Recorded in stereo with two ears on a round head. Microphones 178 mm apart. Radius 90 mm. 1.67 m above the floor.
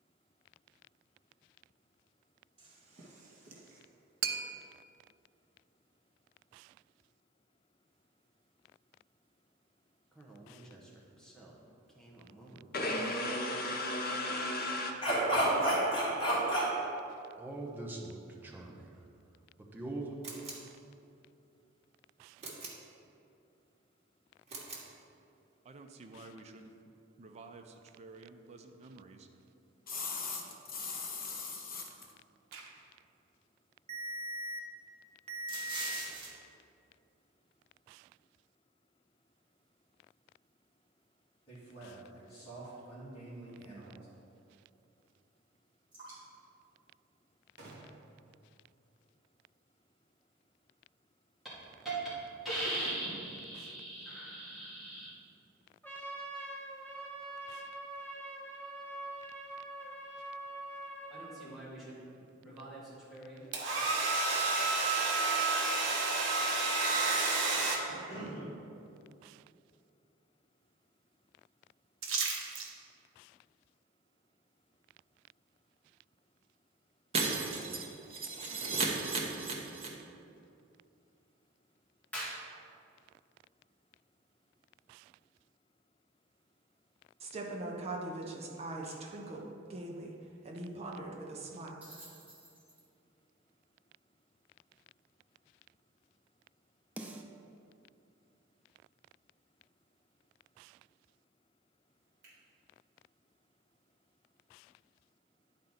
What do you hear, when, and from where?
2.6 s footsteps: 25° right (ahead or behind), 1.8 m; by 3.8 s 50° right (ahead or behind), 2.5 m
4.2 s tapping: 55° right (ahead or behind), 0.6 m
10.1 s a man speaking: 5° left (ahead or behind), 1.1 m
12.7 s a blender: 50° left (ahead or behind), 0.6 m
15.0 s a dog barking: 25° left (ahead or behind), 2.5 m
17.4 s a man speaking: 10° right (ahead or behind), 0.9 m
20.2 s a camera shutter: 35° right (ahead or behind), 1.5 m
25.6 s a man speaking: 35° right (ahead or behind), 0.5 m
29.9 s a splash: 50° left (ahead or behind), 0.8 m
32.5 s a crack: 75° right (ahead or behind), 1.0 m
33.9 s a ringtone: 30° right (ahead or behind), 0.7 m
35.5 s an explosion: 25° right (ahead or behind), 1.2 m
41.5 s a man speaking: 25° left (ahead or behind), 2 m
45.9 s dripping: 25° right (ahead or behind), 2.5 m
47.6 s a gunshot: 55° right (ahead or behind), 1.7 m
51.5 s a hiss: centre (ahead or behind), 2.5 m
55.8 s a trumpet: 10° left (ahead or behind), 1.0 m
61.1 s a man speaking: centre (ahead or behind), 2.5 m
63.5 s a hair dryer: 60° right (ahead or behind), 1.1 m
67.9 s a cough: 40° left (ahead or behind), 2.5 m
72.0 s a splash: 70° right (ahead or behind), 1.2 m
77.1 s breaking glass: 30° right (ahead or behind), 1.0 m
82.1 s a clap: 10° left (ahead or behind), 1.8 m
87.2 s a woman speaking: 30° right (ahead or behind), 1.0 m
91.8 s a bell: 5° right (ahead or behind), 1.7 m
97.0 s a snare drum: 5° right (ahead or behind), 0.5 m
102.2 s a finger snap: 55° right (ahead or behind), 3 m